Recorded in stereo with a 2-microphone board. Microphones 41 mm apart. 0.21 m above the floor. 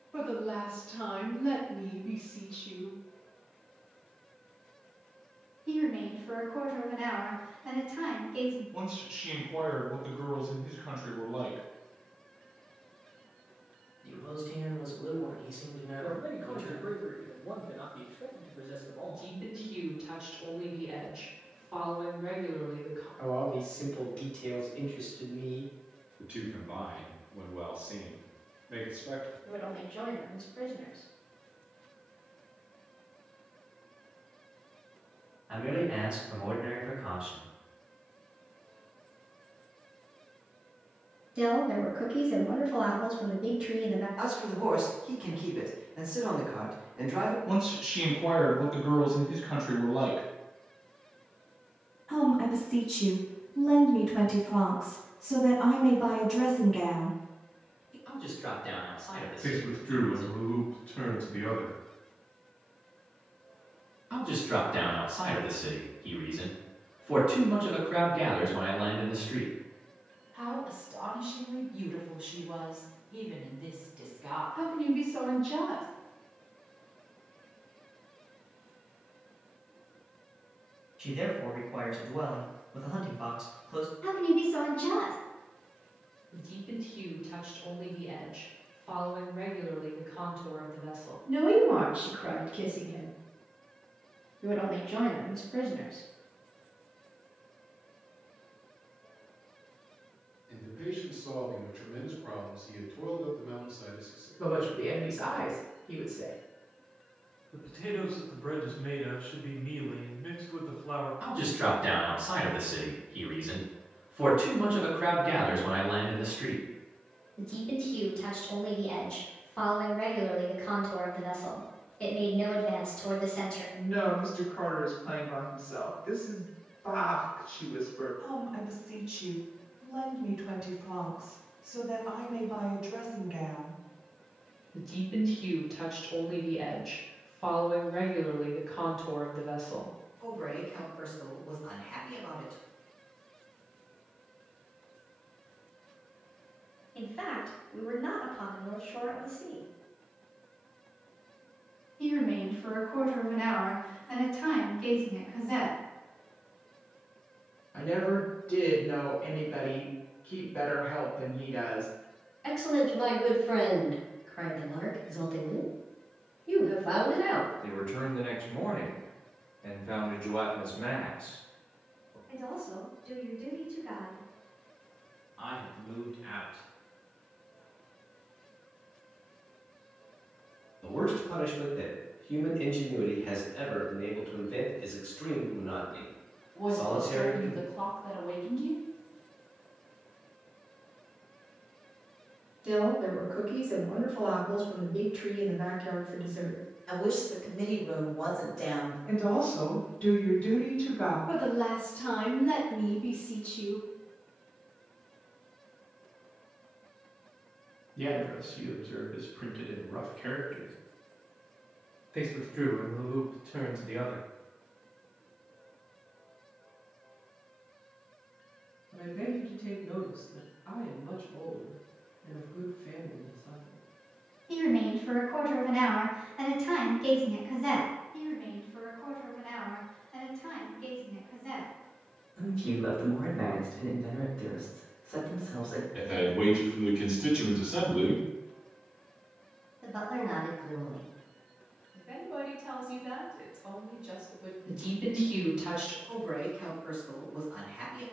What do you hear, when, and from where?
0.1 s a woman speaking: centre (ahead or behind), 1.4 m
5.7 s a woman speaking: 25° right (ahead or behind), 1.3 m
8.7 s a man speaking: 20° right (ahead or behind), 1.0 m
14.0 s a man speaking: 5° right (ahead or behind), 1.9 m
16.0 s a man speaking: 30° right (ahead or behind), 1.7 m
19.0 s a woman speaking: 15° right (ahead or behind), 1.8 m
23.2 s a man speaking: 30° left (ahead or behind), 1.9 m
26.2 s a man speaking: 30° right (ahead or behind), 1.7 m
29.4 s a woman speaking: 20° left (ahead or behind), 1.8 m
35.5 s a man speaking: 30° right (ahead or behind), 1.7 m
41.4 s a woman speaking: 20° right (ahead or behind), 1.8 m
44.2 s a man speaking: 20° right (ahead or behind), 1.1 m
47.5 s a man speaking: 5° right (ahead or behind), 1.0 m
52.1 s a woman speaking: 5° left (ahead or behind), 1.2 m
58.0 s a man speaking: 15° left (ahead or behind), 1.3 m
59.4 s a man speaking: 40° left (ahead or behind), 1.6 m
64.1 s a man speaking: 30° right (ahead or behind), 1.9 m
70.3 s a woman speaking: 30° right (ahead or behind), 1.0 m
74.5 s a woman speaking: centre (ahead or behind), 1.1 m
81.0 s a man speaking: 15° right (ahead or behind), 1.1 m
84.0 s a woman speaking: 35° left (ahead or behind), 1.8 m
86.3 s a woman speaking: 25° right (ahead or behind), 1.5 m
91.2 s a woman speaking: 40° right (ahead or behind), 1.2 m
94.4 s a woman speaking: 10° left (ahead or behind), 1.2 m
100.5 s a man speaking: 25° right (ahead or behind), 1.6 m
104.4 s a woman speaking: 5° right (ahead or behind), 1.6 m
107.5 s a man speaking: 35° left (ahead or behind), 1.2 m
111.2 s a man speaking: 30° right (ahead or behind), 1.1 m
117.4 s a woman speaking: 25° left (ahead or behind), 1.7 m
123.7 s a woman speaking: 25° left (ahead or behind), 2.0 m
128.2 s a woman speaking: 15° right (ahead or behind), 1.7 m
134.7 s a woman speaking: 5° left (ahead or behind), 1.0 m
140.2 s a man speaking: 20° left (ahead or behind), 2.0 m
146.9 s a woman speaking: 20° left (ahead or behind), 1.2 m
152.0 s a woman speaking: 15° left (ahead or behind), 1.7 m
157.7 s a woman speaking: 45° left (ahead or behind), 1.5 m
162.4 s a woman speaking: 10° left (ahead or behind), 1.2 m
167.6 s a man speaking: 30° left (ahead or behind), 1.2 m
172.3 s a woman speaking: 35° right (ahead or behind), 1.6 m
175.4 s a man speaking: 5° right (ahead or behind), 2.0 m
180.8 s a man speaking: 35° left (ahead or behind), 1.7 m
186.6 s a woman speaking: 10° left (ahead or behind), 1.1 m
192.6 s a woman speaking: 25° right (ahead or behind), 1.2 m
196.9 s a woman speaking: 15° left (ahead or behind), 1.8 m
199.1 s a woman speaking: 30° left (ahead or behind), 1.8 m
201.3 s a woman speaking: 40° left (ahead or behind), 1.4 m
208.0 s a man speaking: 15° left (ahead or behind), 1.0 m
212.1 s a man speaking: 20° right (ahead or behind), 1.1 m
218.9 s a woman speaking: 45° left (ahead or behind), 1.5 m
224.5 s a woman speaking: 10° right (ahead or behind), 1.0 m
228.1 s a woman speaking: 20° left (ahead or behind), 1.6 m
232.4 s a man speaking: 20° left (ahead or behind), 1.9 m
235.9 s a man speaking: 20° right (ahead or behind), 1.9 m
239.8 s a woman speaking: 25° right (ahead or behind), 1.1 m
241.9 s a woman speaking: 30° right (ahead or behind), 1.1 m
244.7 s a woman speaking: 25° right (ahead or behind), 1.8 m
246.1 s a man speaking: 35° right (ahead or behind), 1.8 m